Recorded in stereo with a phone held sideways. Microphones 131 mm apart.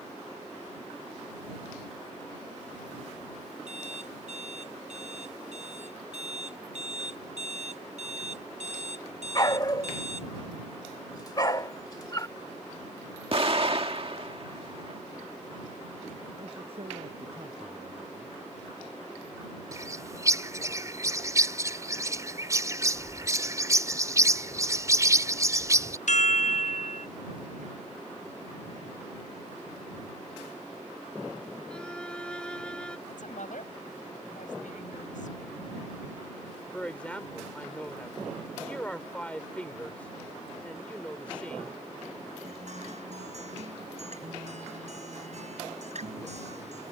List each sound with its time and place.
3.7 s an alarm clock: 60° right (ahead or behind)
9.3 s a dog barking: 30° left (ahead or behind)
13.3 s an explosion: 45° right (ahead or behind)
16.4 s a man speaking: 50° right (ahead or behind)
19.7 s a bird: 25° right (ahead or behind)
26.1 s a chime: 65° left (ahead or behind)
31.7 s a violin: 5° left (ahead or behind)
33.1 s a woman speaking: 75° left (ahead or behind)
36.7 s a man speaking: 10° left (ahead or behind)
42.4 s a guitar: 60° right (ahead or behind)